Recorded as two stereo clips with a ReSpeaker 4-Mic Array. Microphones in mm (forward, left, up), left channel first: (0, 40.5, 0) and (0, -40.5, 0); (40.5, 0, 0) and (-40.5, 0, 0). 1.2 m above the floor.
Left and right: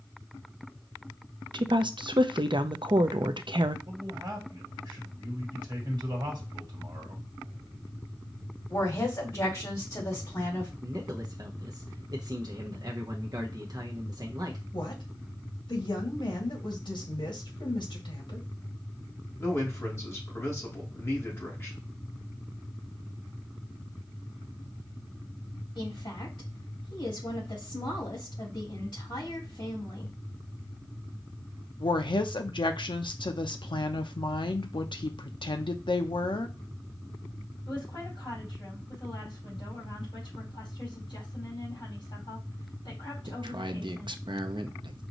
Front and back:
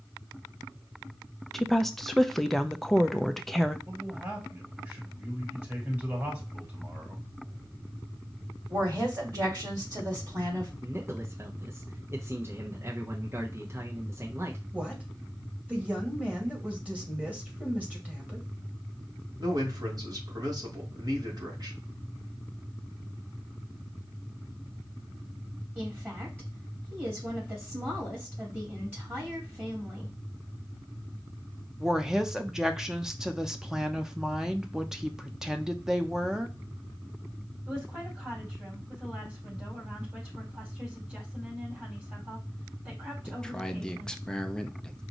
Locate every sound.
1.5 s a woman speaking: 90° right, 0.5 m
3.9 s a man speaking: 125° right, 1.7 m
8.7 s a woman speaking: 140° left, 2.5 m
10.8 s a man speaking: 125° right, 0.9 m
14.7 s a woman speaking: 105° left, 2 m
19.4 s a man speaking: 145° left, 1.9 m
25.8 s a woman speaking: 115° left, 3 m
31.8 s a woman speaking: 95° left, 0.5 m
37.7 s a woman speaking: 115° left, 3.5 m
43.3 s a man speaking: 80° right, 0.6 m